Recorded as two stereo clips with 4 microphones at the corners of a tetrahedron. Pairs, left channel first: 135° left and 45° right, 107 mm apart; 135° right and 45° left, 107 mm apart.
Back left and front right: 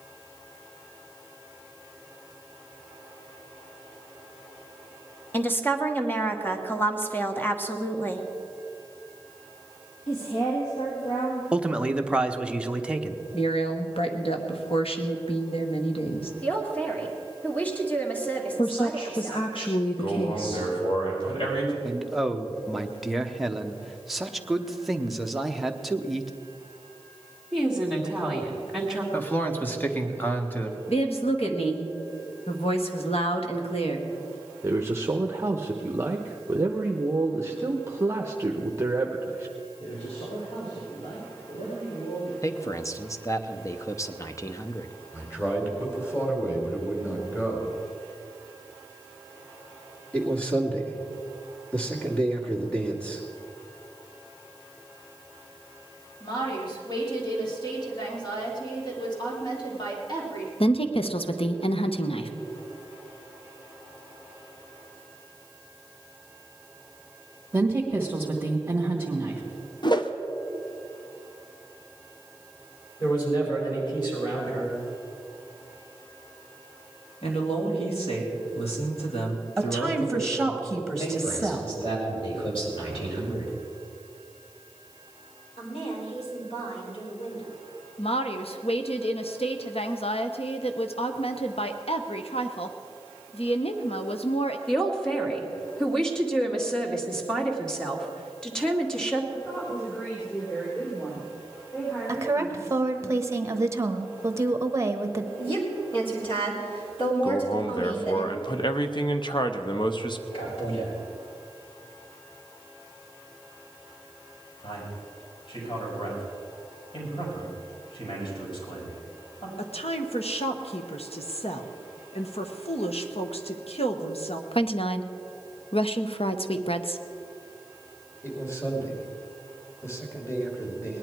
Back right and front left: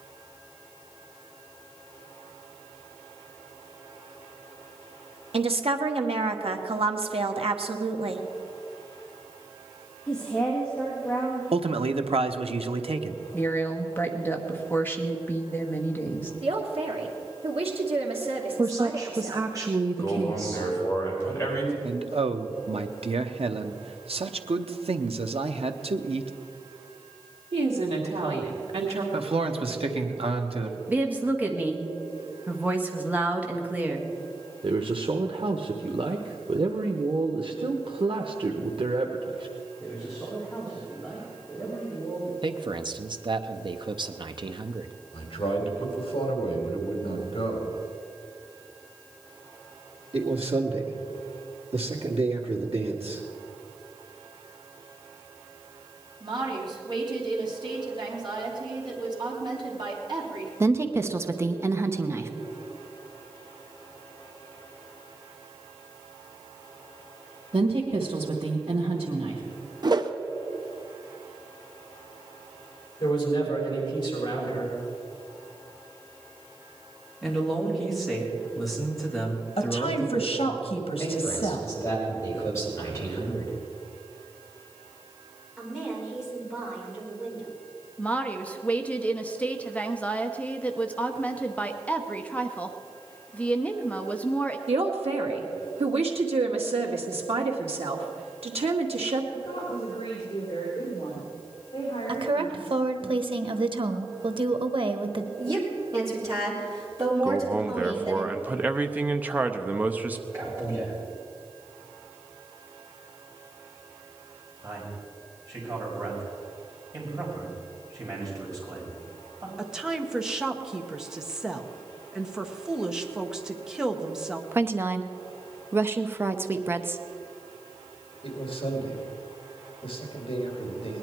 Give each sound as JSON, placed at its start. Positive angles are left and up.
{"t": 5.3, "sound": "a woman speaking", "azimuth_deg": 65, "distance_m": 1.2}
{"t": 10.1, "sound": "a woman speaking", "azimuth_deg": 145, "distance_m": 2.5}
{"t": 11.5, "sound": "a man speaking", "azimuth_deg": 35, "distance_m": 0.9}
{"t": 13.3, "sound": "a woman speaking", "azimuth_deg": 155, "distance_m": 1.3}
{"t": 16.4, "sound": "a man speaking", "azimuth_deg": 60, "distance_m": 2.5}
{"t": 18.6, "sound": "a woman speaking", "azimuth_deg": 100, "distance_m": 0.9}
{"t": 20.0, "sound": "a man speaking", "azimuth_deg": 160, "distance_m": 4.5}
{"t": 21.8, "sound": "a man speaking", "azimuth_deg": 45, "distance_m": 0.8}
{"t": 27.5, "sound": "a woman speaking", "azimuth_deg": 45, "distance_m": 2.0}
{"t": 29.1, "sound": "a man speaking", "azimuth_deg": 65, "distance_m": 1.4}
{"t": 30.9, "sound": "a woman speaking", "azimuth_deg": 120, "distance_m": 1.6}
{"t": 34.6, "sound": "a man speaking", "azimuth_deg": 15, "distance_m": 0.8}
{"t": 39.8, "sound": "a man speaking", "azimuth_deg": 135, "distance_m": 3.5}
{"t": 42.4, "sound": "a man speaking", "azimuth_deg": 80, "distance_m": 0.9}
{"t": 45.1, "sound": "a man speaking", "azimuth_deg": -160, "distance_m": 3.5}
{"t": 50.1, "sound": "a man speaking", "azimuth_deg": 55, "distance_m": 2.0}
{"t": 56.2, "sound": "a woman speaking", "azimuth_deg": 90, "distance_m": 3.5}
{"t": 60.6, "sound": "a woman speaking", "azimuth_deg": 110, "distance_m": 0.9}
{"t": 67.5, "sound": "a woman speaking", "azimuth_deg": 25, "distance_m": 1.6}
{"t": 69.8, "sound": "a whoosh", "azimuth_deg": 90, "distance_m": 0.7}
{"t": 73.0, "sound": "a man speaking", "azimuth_deg": 180, "distance_m": 5.5}
{"t": 77.2, "sound": "a man speaking", "azimuth_deg": 135, "distance_m": 3.0}
{"t": 79.6, "sound": "a woman speaking", "azimuth_deg": -140, "distance_m": 1.3}
{"t": 81.0, "sound": "a man speaking", "azimuth_deg": 160, "distance_m": 5.5}
{"t": 85.6, "sound": "a woman speaking", "azimuth_deg": 125, "distance_m": 5.5}
{"t": 88.0, "sound": "a woman speaking", "azimuth_deg": 150, "distance_m": 0.7}
{"t": 94.7, "sound": "a man speaking", "azimuth_deg": 50, "distance_m": 1.9}
{"t": 99.3, "sound": "a woman speaking", "azimuth_deg": -175, "distance_m": 4.0}
{"t": 102.1, "sound": "a woman speaking", "azimuth_deg": 15, "distance_m": 1.1}
{"t": 105.4, "sound": "a woman speaking", "azimuth_deg": 100, "distance_m": 4.0}
{"t": 107.2, "sound": "a man speaking", "azimuth_deg": 115, "distance_m": 0.7}
{"t": 110.3, "sound": "a man speaking", "azimuth_deg": 110, "distance_m": 5.5}
{"t": 114.6, "sound": "a man speaking", "azimuth_deg": 100, "distance_m": 6.5}
{"t": 119.6, "sound": "a woman speaking", "azimuth_deg": 130, "distance_m": 1.2}
{"t": 124.5, "sound": "a woman speaking", "azimuth_deg": 115, "distance_m": 0.7}
{"t": 128.2, "sound": "a man speaking", "azimuth_deg": -165, "distance_m": 2.5}